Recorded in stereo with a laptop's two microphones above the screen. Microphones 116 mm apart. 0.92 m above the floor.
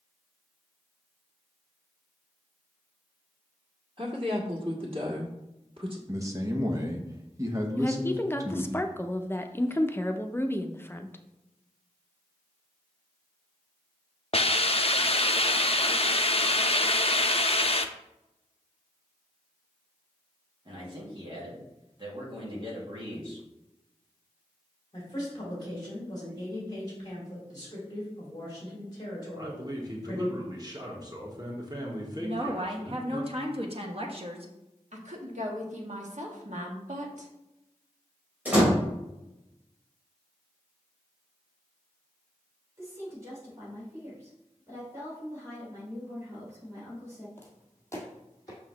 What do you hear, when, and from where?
4.0 s a woman speaking: 50° right (ahead or behind), 1.6 m
6.1 s a man speaking: 25° right (ahead or behind), 0.9 m
7.8 s a woman speaking: 20° left (ahead or behind), 0.6 m
14.3 s a hiss: 55° left (ahead or behind), 0.5 m
20.6 s a man speaking: 40° right (ahead or behind), 1.9 m
24.9 s a woman speaking: 35° left (ahead or behind), 3 m
29.4 s a man speaking: 30° right (ahead or behind), 1.4 m
32.2 s a woman speaking: 55° right (ahead or behind), 1.2 m
34.9 s a woman speaking: 80° right, 1.3 m
38.5 s a door slam: 15° right (ahead or behind), 3 m
42.8 s a woman speaking: 25° right (ahead or behind), 3.5 m
47.4 s footsteps: 15° left (ahead or behind), 1.4 m; by 48.6 s 30° left (ahead or behind), 2 m